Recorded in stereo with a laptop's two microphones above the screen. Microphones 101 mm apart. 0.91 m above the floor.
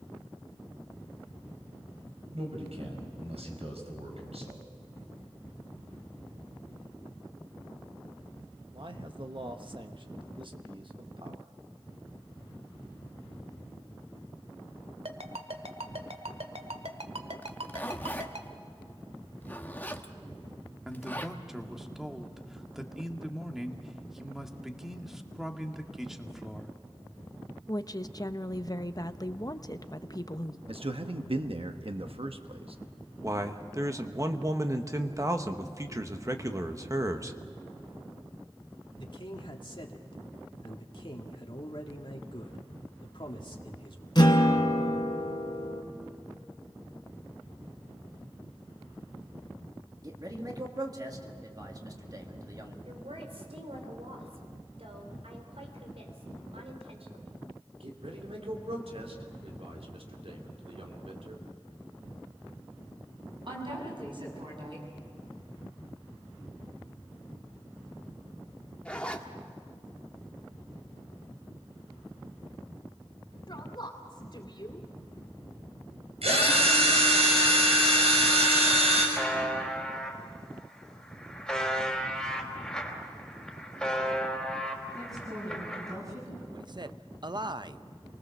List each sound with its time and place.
2.3 s a man speaking: 80° right, 5 m
8.7 s a man speaking: 55° right (ahead or behind), 1.4 m
15.1 s a ringtone: 80° right, 1.5 m
17.4 s a zipper: 15° left (ahead or behind), 1.4 m
20.9 s a man speaking: 5° right (ahead or behind), 2 m
27.7 s a woman speaking: 35° left (ahead or behind), 0.9 m
30.7 s a man speaking: 65° right (ahead or behind), 0.9 m
33.2 s a man speaking: 30° right (ahead or behind), 1.1 m
39.0 s a man speaking: 50° left (ahead or behind), 1.9 m
44.1 s a guitar: 45° left (ahead or behind), 3 m
50.0 s a man speaking: 35° right (ahead or behind), 2.0 m
52.9 s a woman speaking: 75° right (ahead or behind), 4 m
57.8 s a man speaking: 70° right (ahead or behind), 3 m
63.5 s a woman speaking: 50° right (ahead or behind), 6.5 m
68.8 s a zipper: 10° left (ahead or behind), 1.1 m
73.5 s a woman speaking: 50° left (ahead or behind), 2 m
76.2 s a drill: 80° right, 5.5 m
79.2 s a buzzer: 5° left (ahead or behind), 4 m
85.0 s a woman speaking: 35° right (ahead or behind), 8 m
86.5 s a man speaking: 45° right (ahead or behind), 0.6 m